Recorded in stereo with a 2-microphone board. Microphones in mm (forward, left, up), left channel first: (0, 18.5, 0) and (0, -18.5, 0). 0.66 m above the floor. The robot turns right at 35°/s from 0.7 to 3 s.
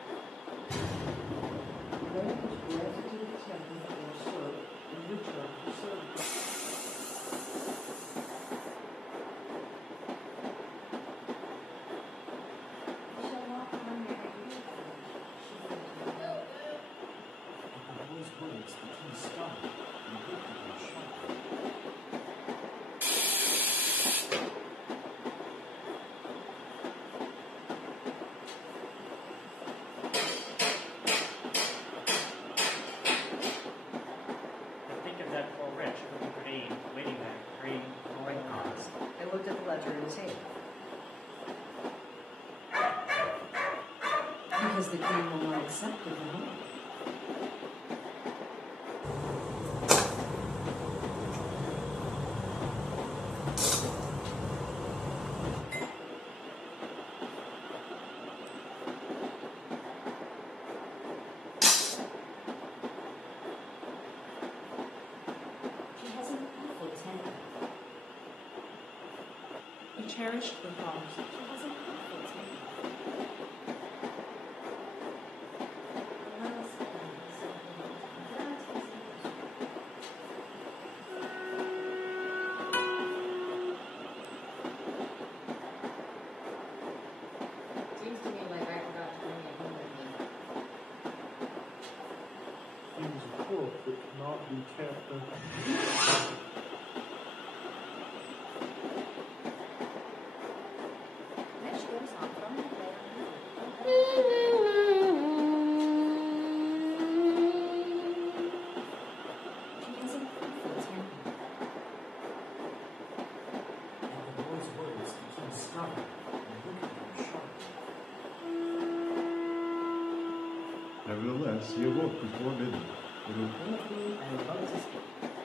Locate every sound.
0.7 s an explosion: 35° left, 3 m; by 1.8 s 75° left, 3 m
2.0 s a woman speaking: 5° right, 1.2 m; by 6.1 s 30° left, 1.2 m
6.2 s a hiss: 30° left (ahead or behind), 0.6 m
13.1 s a woman speaking: 15° left (ahead or behind), 3 m
15.9 s a child speaking: centre (ahead or behind), 3.5 m
17.7 s a man speaking: 10° right (ahead or behind), 1.7 m
23.0 s frying: 60° right (ahead or behind), 1.6 m
24.3 s a thud: 35° right (ahead or behind), 0.9 m
30.1 s hammering: 45° left (ahead or behind), 3 m
34.9 s a man speaking: 35° left (ahead or behind), 1.1 m
38.3 s a man speaking: 40° left (ahead or behind), 1.1 m
42.7 s a dog barking: centre (ahead or behind), 2.5 m
44.6 s a woman speaking: 25° right (ahead or behind), 1.3 m
49.0 s a splash: 10° right (ahead or behind), 1.1 m
55.7 s cutlery clinking: 15° left (ahead or behind), 3 m
61.6 s breaking glass: 5° left (ahead or behind), 0.9 m
66.0 s a woman speaking: 20° left (ahead or behind), 3.5 m
70.0 s a woman speaking: 35° left (ahead or behind), 0.9 m
71.3 s a woman speaking: 20° left (ahead or behind), 1.0 m
76.2 s a woman speaking: 10° left (ahead or behind), 3 m
81.1 s a flute: 85° right, 0.8 m
82.7 s a guitar: 60° left (ahead or behind), 1.0 m
88.0 s a woman speaking: 35° right (ahead or behind), 2 m
93.0 s a man speaking: 60° right (ahead or behind), 1.0 m
95.3 s a zipper: 55° left (ahead or behind), 2 m
101.6 s a woman speaking: 10° left (ahead or behind), 1.1 m
103.8 s singing: 35° right (ahead or behind), 0.6 m
109.8 s a woman speaking: 15° right (ahead or behind), 1.4 m
114.1 s a man speaking: 65° left (ahead or behind), 1.8 m
118.4 s a flute: 5° right (ahead or behind), 0.8 m
121.1 s a man speaking: 25° left (ahead or behind), 0.7 m
123.6 s a man speaking: centre (ahead or behind), 1.5 m